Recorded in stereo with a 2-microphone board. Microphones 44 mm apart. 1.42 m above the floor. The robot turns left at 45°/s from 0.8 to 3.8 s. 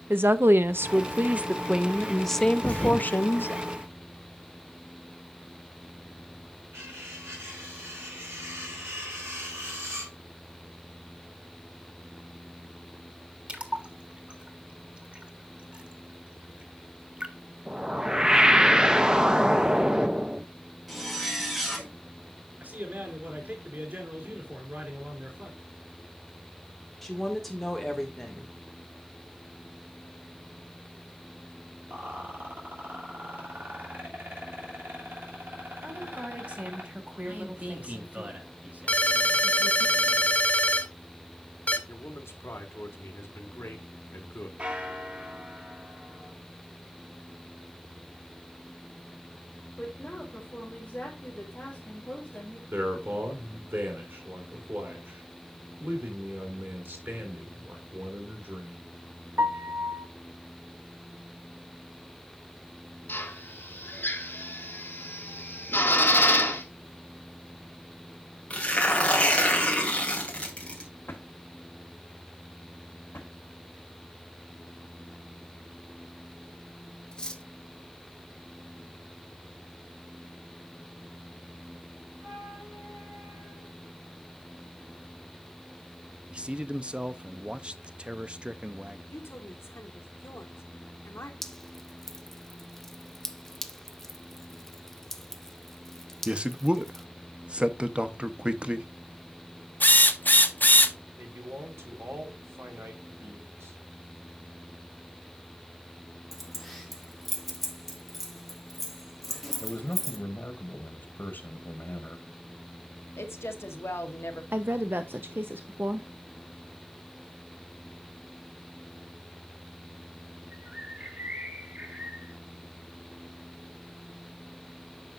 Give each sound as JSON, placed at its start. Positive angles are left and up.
{"t": 0.1, "sound": "a woman speaking", "azimuth_deg": -120, "distance_m": 0.6}
{"t": 2.6, "sound": "a thud", "side_deg": 35, "distance_m": 1.0}
{"t": 6.7, "sound": "cutlery clinking", "side_deg": -65, "distance_m": 5.5}
{"t": 13.5, "sound": "a splash", "side_deg": -30, "distance_m": 1.4}
{"t": 17.7, "sound": "a whoosh", "side_deg": -20, "distance_m": 0.6}
{"t": 20.9, "sound": "a zipper", "side_deg": 0, "distance_m": 1.7}
{"t": 22.6, "sound": "a man speaking", "side_deg": -45, "distance_m": 3.5}
{"t": 27.0, "sound": "a woman speaking", "side_deg": 5, "distance_m": 2.0}
{"t": 31.9, "sound": "a rattle", "side_deg": -55, "distance_m": 3.0}
{"t": 35.8, "sound": "a woman speaking", "side_deg": -40, "distance_m": 2.0}
{"t": 37.2, "sound": "a man speaking", "side_deg": -35, "distance_m": 1.8}
{"t": 38.9, "sound": "a ringtone", "side_deg": 35, "distance_m": 1.1}
{"t": 41.9, "sound": "a man speaking", "side_deg": 70, "distance_m": 1.8}
{"t": 44.6, "sound": "a bell", "side_deg": -30, "distance_m": 1.2}
{"t": 49.8, "sound": "a woman speaking", "side_deg": 25, "distance_m": 3.5}
{"t": 52.7, "sound": "a man speaking", "side_deg": -60, "distance_m": 3.0}
{"t": 59.4, "sound": "a piano", "side_deg": -65, "distance_m": 0.8}
{"t": 63.1, "sound": "a drill", "side_deg": 55, "distance_m": 1.7}
{"t": 68.5, "sound": "tearing paper", "side_deg": 30, "distance_m": 2.5}
{"t": 71.1, "sound": "a drawer", "side_deg": 60, "distance_m": 1.7}
{"t": 77.1, "sound": "cutlery clinking", "side_deg": 20, "distance_m": 0.9}
{"t": 82.2, "sound": "a flute", "side_deg": -80, "distance_m": 6.5}
{"t": 86.3, "sound": "a man speaking", "side_deg": -25, "distance_m": 0.5}
{"t": 89.1, "sound": "a woman speaking", "side_deg": 75, "distance_m": 1.7}
{"t": 91.4, "sound": "dripping", "side_deg": 5, "distance_m": 0.7}
{"t": 96.2, "sound": "a man speaking", "side_deg": -25, "distance_m": 0.8}
{"t": 99.8, "sound": "a drill", "side_deg": 45, "distance_m": 0.8}
{"t": 101.2, "sound": "a man speaking", "side_deg": -75, "distance_m": 1.9}
{"t": 106.3, "sound": "keys jangling", "side_deg": 0, "distance_m": 1.7}
{"t": 109.6, "sound": "a man speaking", "side_deg": 50, "distance_m": 1.1}
{"t": 113.2, "sound": "a woman speaking", "side_deg": 80, "distance_m": 1.3}
{"t": 114.5, "sound": "a woman speaking", "side_deg": -60, "distance_m": 0.6}
{"t": 120.5, "sound": "a bird", "side_deg": -45, "distance_m": 1.7}